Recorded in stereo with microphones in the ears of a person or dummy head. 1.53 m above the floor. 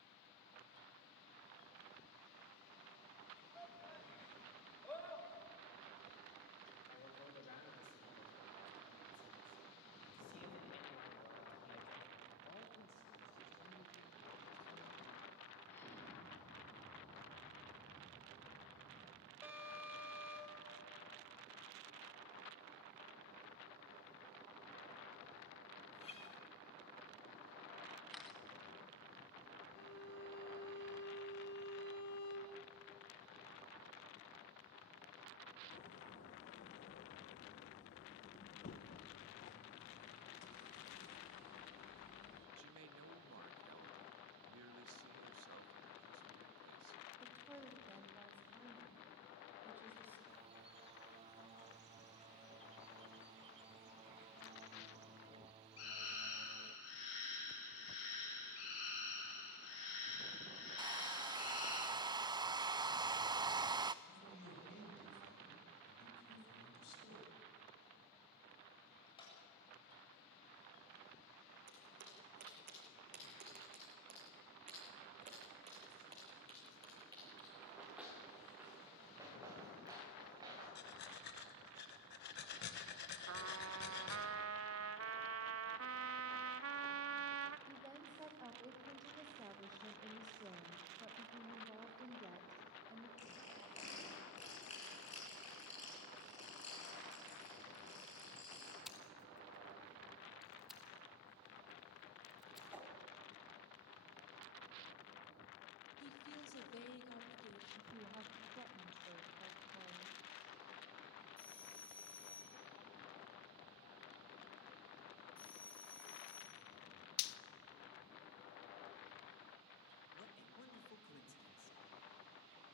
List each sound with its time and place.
3.5 s a shout: centre (ahead or behind), 2 m; by 5.5 s 10° left (ahead or behind), 4 m
6.9 s a man speaking: 45° left (ahead or behind), 3.5 m
12.4 s a man speaking: 50° left (ahead or behind), 2 m
15.7 s an explosion: 15° left (ahead or behind), 4 m
19.4 s an alarm: 10° right (ahead or behind), 2.5 m
25.9 s a guitar: 35° left (ahead or behind), 1.4 m
28.1 s a camera shutter: 5° left (ahead or behind), 0.8 m
29.8 s a violin: 55° left (ahead or behind), 1.9 m
35.7 s a door slam: 40° left (ahead or behind), 0.8 m
42.6 s a man speaking: 75° right (ahead or behind), 1.0 m
47.2 s a woman speaking: 10° right (ahead or behind), 3.5 m
50.3 s a bird: 30° right (ahead or behind), 0.5 m
55.8 s a scream: 85° left, 7 m
60.8 s a hair dryer: 20° right (ahead or behind), 0.5 m
64.0 s a man speaking: 55° left (ahead or behind), 8 m
69.2 s a clap: 30° left (ahead or behind), 8 m
71.7 s footsteps: 60° right (ahead or behind), 4.5 m; by 77.5 s 20° right (ahead or behind), 5.5 m
77.6 s running footsteps: 5° right (ahead or behind), 6 m; by 80.7 s 20° right (ahead or behind), 10 m
80.8 s breathing: 60° left (ahead or behind), 1.4 m
83.3 s a trumpet: 65° right (ahead or behind), 0.6 m
87.7 s a woman speaking: 15° right (ahead or behind), 1.4 m
93.2 s crushing: 35° left (ahead or behind), 8.5 m
98.8 s scissors: centre (ahead or behind), 2.5 m
102.7 s a whoosh: 10° right (ahead or behind), 2 m
106.0 s a woman speaking: 60° left (ahead or behind), 2 m
107.9 s a woman speaking: 30° right (ahead or behind), 1.0 m
111.4 s a doorbell: 10° left (ahead or behind), 2 m
117.2 s frying: 55° left (ahead or behind), 0.8 m
120.1 s a man speaking: 70° left (ahead or behind), 2 m